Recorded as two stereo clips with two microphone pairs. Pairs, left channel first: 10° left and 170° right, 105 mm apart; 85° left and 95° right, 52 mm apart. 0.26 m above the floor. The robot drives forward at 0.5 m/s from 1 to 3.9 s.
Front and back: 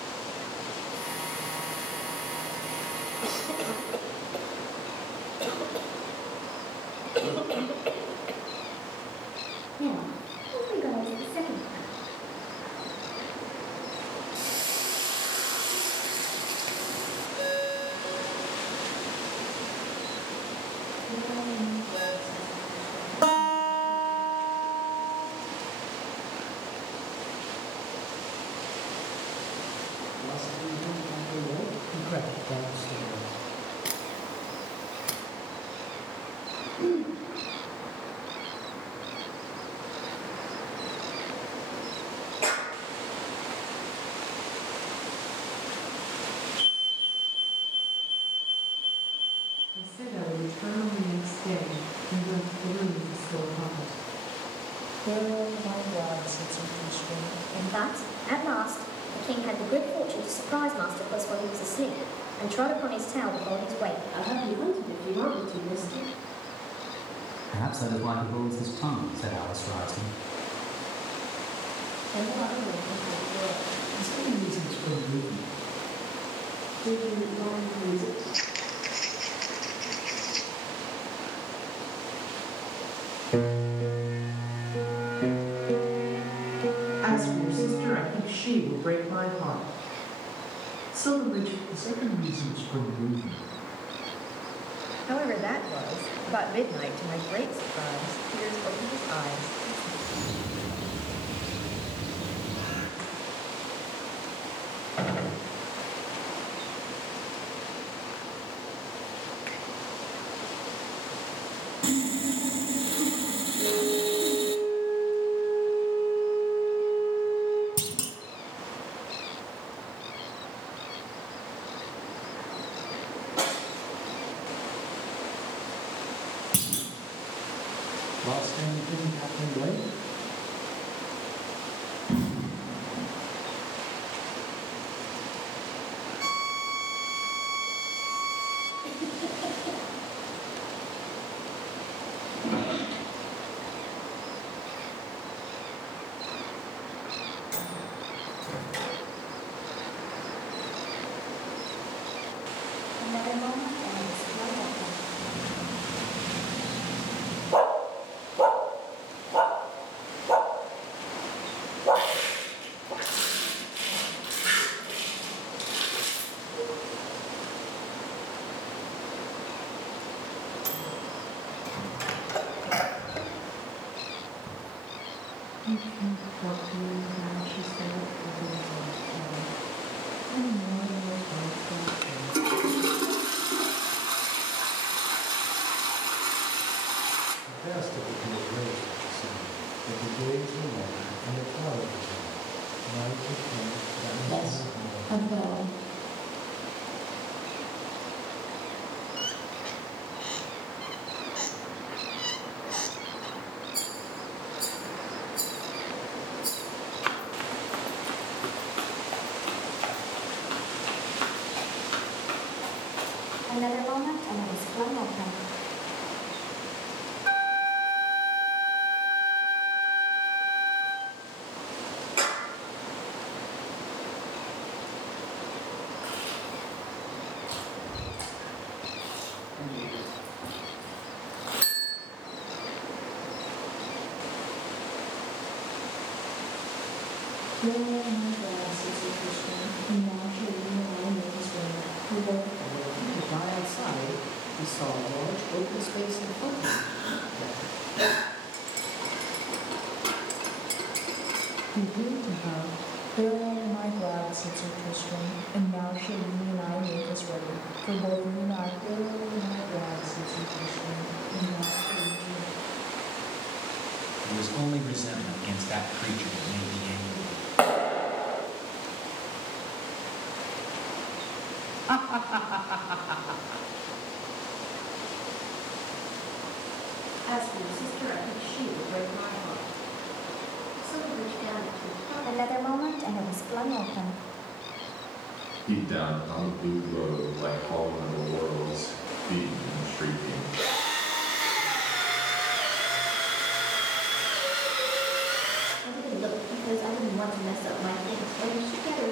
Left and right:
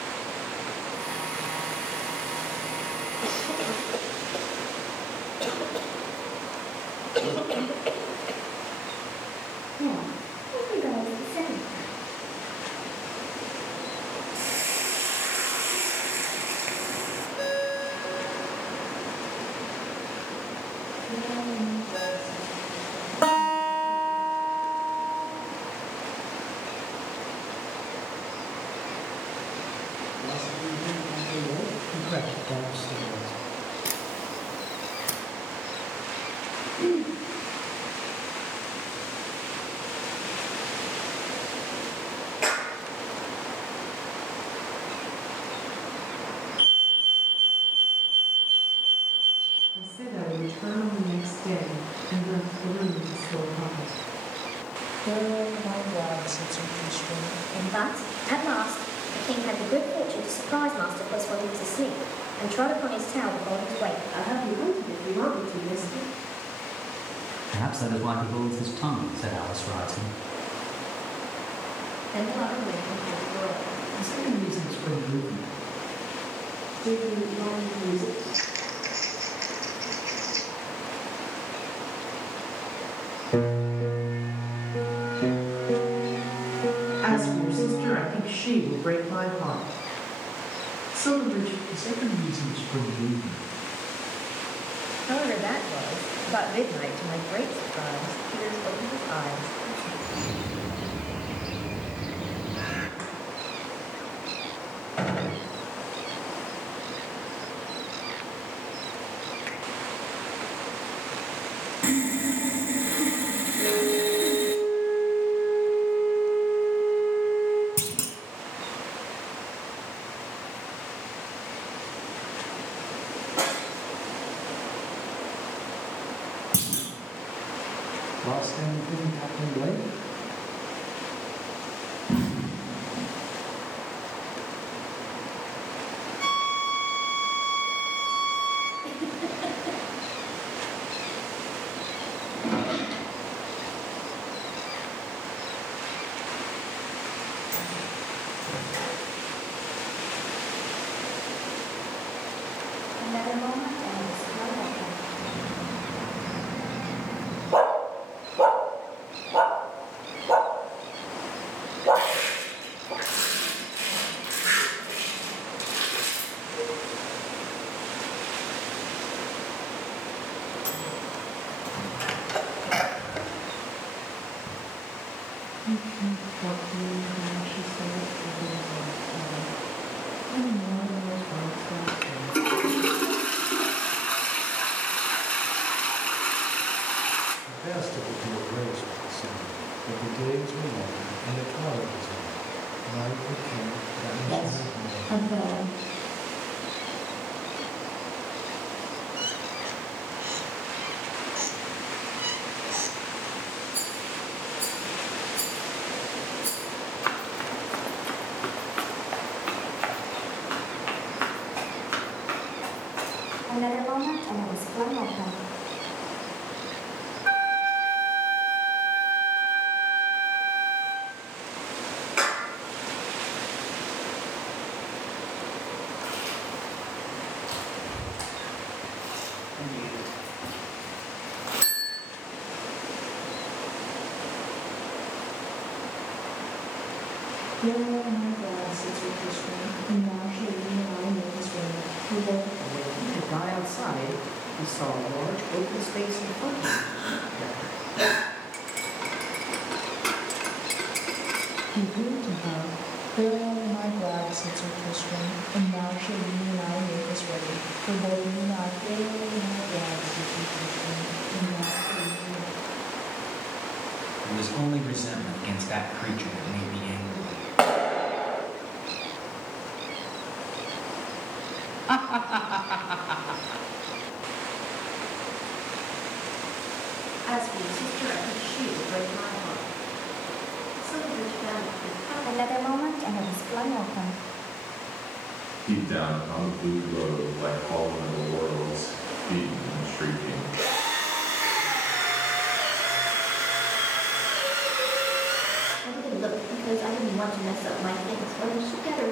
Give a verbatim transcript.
But, at last, the king had the good fortune to surprise Master Puss while he was asleep, and trod upon his tail before his wake. I'll have you hunted if you want me to, mister. Perhaps that is why he holds his tongue, said Alice, rising. And what other way can it work? Is there any reason to play movement? Do you mind music? As for your sister, I think she will break my heart. Some of which is every reason to bring movement. However that was, about midnight, to my great surprise, tears opened his eyes. Lost anything, Captain Blake? Another moment and it's right up. Another moment and it was flung open. Fill my glasses with this one, and now shading the line of this room. The guy outside, he saw a large open space in front of him. He appealed to her, fill my glasses, Sir Tristram, and now shading the line of this ready. For both you and I, fill my glasses, Sir Tristram, and now shading the line. It was only resentment against that creature that made me angry. As for your sister, I think she will break my heart. Silver down another moment and it was flung open. Deep down on the blue road, like hollow metal worlds, beating and shrieking. I didn't look because I didn't want to mess up my things. When you should better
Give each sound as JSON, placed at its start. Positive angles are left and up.
{"t": 3.2, "sound": "a cough", "azimuth_deg": 85, "distance_m": 1.0}
{"t": 9.8, "sound": "a woman speaking", "azimuth_deg": -105, "distance_m": 3.5}
{"t": 14.3, "sound": "frying", "azimuth_deg": -130, "distance_m": 1.0}
{"t": 17.4, "sound": "a ringtone", "azimuth_deg": 160, "distance_m": 4.0}
{"t": 21.1, "sound": "a woman speaking", "azimuth_deg": 120, "distance_m": 2.5}
{"t": 23.2, "sound": "a guitar", "azimuth_deg": 140, "distance_m": 3.0}
{"t": 30.2, "sound": "a man speaking", "azimuth_deg": -120, "distance_m": 4.5}
{"t": 31.9, "sound": "a man speaking", "azimuth_deg": 10, "distance_m": 1.4}
{"t": 33.9, "sound": "a camera shutter", "azimuth_deg": -90, "distance_m": 0.9}
{"t": 36.8, "sound": "throat clearing", "azimuth_deg": -145, "distance_m": 3.0}
{"t": 42.4, "sound": "a clap", "azimuth_deg": -175, "distance_m": 4.5}
{"t": 46.6, "sound": "a fire alarm", "azimuth_deg": -95, "distance_m": 3.0}
{"t": 49.7, "sound": "a woman speaking", "azimuth_deg": -105, "distance_m": 2.5}
{"t": 55.0, "sound": "a woman speaking", "azimuth_deg": -165, "distance_m": 1.1}
{"t": 57.7, "sound": "a man speaking", "azimuth_deg": 115, "distance_m": 1.3}
{"t": 64.1, "sound": "a woman speaking", "azimuth_deg": -125, "distance_m": 3.5}
{"t": 67.5, "sound": "a man speaking", "azimuth_deg": -35, "distance_m": 2.0}
{"t": 72.1, "sound": "a woman speaking", "azimuth_deg": -160, "distance_m": 2.5}
{"t": 74.0, "sound": "a man speaking", "azimuth_deg": -155, "distance_m": 3.0}
{"t": 76.8, "sound": "a woman speaking", "azimuth_deg": 175, "distance_m": 3.5}
{"t": 78.2, "sound": "scissors", "azimuth_deg": -85, "distance_m": 0.8}
{"t": 83.3, "sound": "a piano", "azimuth_deg": 105, "distance_m": 1.3}
{"t": 87.0, "sound": "a woman speaking", "azimuth_deg": 140, "distance_m": 3.5}
{"t": 91.7, "sound": "a man speaking", "azimuth_deg": 180, "distance_m": 1.7}
{"t": 95.1, "sound": "a woman speaking", "azimuth_deg": 85, "distance_m": 0.9}
{"t": 100.0, "sound": "a bird", "azimuth_deg": -170, "distance_m": 0.7}
{"t": 103.0, "sound": "chopping", "azimuth_deg": -105, "distance_m": 2.5}
{"t": 105.0, "sound": "a gunshot", "azimuth_deg": 65, "distance_m": 1.1}
{"t": 109.5, "sound": "a finger snap", "azimuth_deg": 75, "distance_m": 1.6}
{"t": 111.8, "sound": "sawing", "azimuth_deg": -145, "distance_m": 0.6}
{"t": 113.6, "sound": "a flute", "azimuth_deg": 150, "distance_m": 4.5}
{"t": 117.8, "sound": "a clunk", "azimuth_deg": 55, "distance_m": 0.5}
{"t": 123.4, "sound": "breaking glass", "azimuth_deg": -110, "distance_m": 5.0}
{"t": 126.5, "sound": "a clunk", "azimuth_deg": -80, "distance_m": 3.0}
{"t": 128.2, "sound": "a man speaking", "azimuth_deg": 125, "distance_m": 1.4}
{"t": 132.1, "sound": "an explosion", "azimuth_deg": 165, "distance_m": 4.5}
{"t": 136.2, "sound": "a violin", "azimuth_deg": 140, "distance_m": 0.7}
{"t": 138.8, "sound": "a giggle", "azimuth_deg": 160, "distance_m": 3.0}
{"t": 142.3, "sound": "a drawer", "azimuth_deg": 180, "distance_m": 2.5}
{"t": 147.5, "sound": "a microwave", "azimuth_deg": -90, "distance_m": 4.0}
{"t": 153.0, "sound": "a woman speaking", "azimuth_deg": -140, "distance_m": 1.3}
{"t": 155.2, "sound": "a phone buzzing", "azimuth_deg": 155, "distance_m": 3.0}
{"t": 157.5, "sound": "a dog barking", "azimuth_deg": -115, "distance_m": 2.0}
{"t": 161.9, "sound": "crushing", "azimuth_deg": -100, "distance_m": 4.0}
{"t": 166.6, "sound": "a cowbell", "azimuth_deg": 165, "distance_m": 4.5}
{"t": 170.7, "sound": "a microwave", "azimuth_deg": 130, "distance_m": 2.0}
{"t": 172.1, "sound": "a sneeze", "azimuth_deg": 20, "distance_m": 1.3}
{"t": 175.7, "sound": "a woman speaking", "azimuth_deg": -165, "distance_m": 4.5}
{"t": 181.9, "sound": "a toilet flushing", "azimuth_deg": 145, "distance_m": 0.8}
{"t": 187.5, "sound": "a man speaking", "azimuth_deg": 180, "distance_m": 1.7}
{"t": 194.3, "sound": "a woman speaking", "azimuth_deg": -140, "distance_m": 2.5}
{"t": 199.2, "sound": "a squeak", "azimuth_deg": -65, "distance_m": 0.5}
{"t": 203.7, "sound": "a rattle", "azimuth_deg": -140, "distance_m": 3.0}
{"t": 207.0, "sound": "running footsteps", "azimuth_deg": 105, "distance_m": 1.9}
{"t": 213.5, "sound": "a woman speaking", "azimuth_deg": -60, "distance_m": 1.9}
{"t": 217.3, "sound": "a flute", "azimuth_deg": -120, "distance_m": 0.5}
{"t": 222.2, "sound": "a clap", "azimuth_deg": -165, "distance_m": 2.0}
{"t": 226.0, "sound": "chewing", "azimuth_deg": -105, "distance_m": 3.5}
{"t": 231.6, "sound": "a bell", "azimuth_deg": 85, "distance_m": 2.0}
{"t": 237.6, "sound": "a woman speaking", "azimuth_deg": -165, "distance_m": 2.5}
{"t": 242.6, "sound": "a man speaking", "azimuth_deg": 25, "distance_m": 1.6}
{"t": 246.6, "sound": "crying", "azimuth_deg": -175, "distance_m": 4.0}
{"t": 248.5, "sound": "cutlery clinking", "azimuth_deg": 170, "distance_m": 1.2}
{"t": 251.8, "sound": "a woman speaking", "azimuth_deg": 55, "distance_m": 1.3}
{"t": 253.2, "sound": "a woman speaking", "azimuth_deg": -45, "distance_m": 1.3}
{"t": 258.8, "sound": "a woman speaking", "azimuth_deg": 110, "distance_m": 2.5}
{"t": 261.4, "sound": "cutlery clinking", "azimuth_deg": -130, "distance_m": 2.0}
{"t": 264.2, "sound": "a man speaking", "azimuth_deg": 115, "distance_m": 1.4}
{"t": 267.6, "sound": "a clap", "azimuth_deg": 50, "distance_m": 0.9}
{"t": 271.9, "sound": "laughter", "azimuth_deg": 150, "distance_m": 1.2}
{"t": 277.3, "sound": "a woman speaking", "azimuth_deg": 165, "distance_m": 3.0}
{"t": 282.2, "sound": "a woman speaking", "azimuth_deg": 55, "distance_m": 1.2}
{"t": 285.7, "sound": "a man speaking", "azimuth_deg": -120, "distance_m": 3.5}
{"t": 290.5, "sound": "a drill", "azimuth_deg": -85, "distance_m": 3.0}
{"t": 295.8, "sound": "a woman speaking", "azimuth_deg": 150, "distance_m": 3.5}